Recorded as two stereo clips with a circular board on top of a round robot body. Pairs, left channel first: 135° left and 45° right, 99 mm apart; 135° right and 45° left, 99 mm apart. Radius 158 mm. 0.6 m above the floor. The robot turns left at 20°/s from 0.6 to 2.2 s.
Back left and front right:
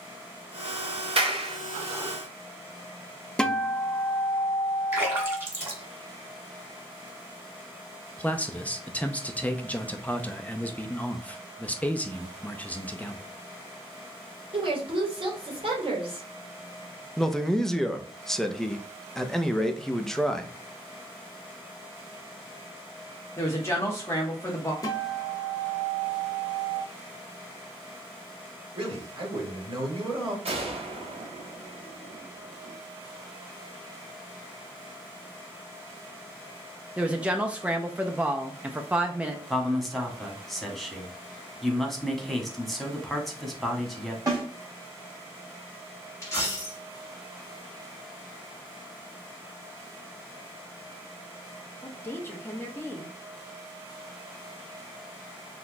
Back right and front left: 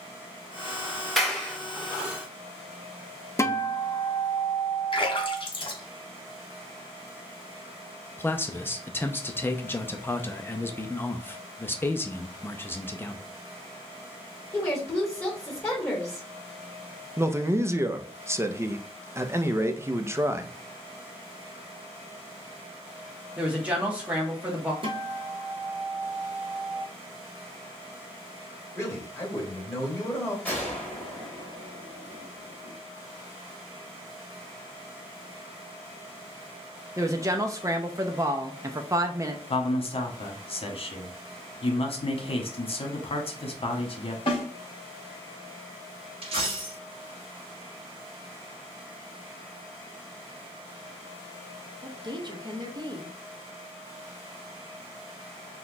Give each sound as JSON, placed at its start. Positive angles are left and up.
{"t": 1.2, "sound": "a clap", "azimuth_deg": -45, "distance_m": 1.5}
{"t": 3.4, "sound": "a guitar", "azimuth_deg": -150, "distance_m": 0.7}
{"t": 4.9, "sound": "a splash", "azimuth_deg": -110, "distance_m": 2.5}
{"t": 8.2, "sound": "a man speaking", "azimuth_deg": -170, "distance_m": 0.6}
{"t": 14.5, "sound": "a woman speaking", "azimuth_deg": -75, "distance_m": 2.0}
{"t": 17.2, "sound": "a man speaking", "azimuth_deg": 55, "distance_m": 0.7}
{"t": 23.4, "sound": "a woman speaking", "azimuth_deg": 105, "distance_m": 1.3}
{"t": 24.8, "sound": "a guitar", "azimuth_deg": 80, "distance_m": 0.8}
{"t": 28.8, "sound": "a man speaking", "azimuth_deg": -75, "distance_m": 2.0}
{"t": 30.4, "sound": "a gunshot", "azimuth_deg": -60, "distance_m": 1.5}
{"t": 37.0, "sound": "a woman speaking", "azimuth_deg": 25, "distance_m": 0.7}
{"t": 39.5, "sound": "a man speaking", "azimuth_deg": -135, "distance_m": 1.3}
{"t": 44.3, "sound": "a snare drum", "azimuth_deg": -100, "distance_m": 2.0}
{"t": 46.2, "sound": "a dropped coin", "azimuth_deg": 70, "distance_m": 1.2}
{"t": 51.8, "sound": "a woman speaking", "azimuth_deg": 75, "distance_m": 1.3}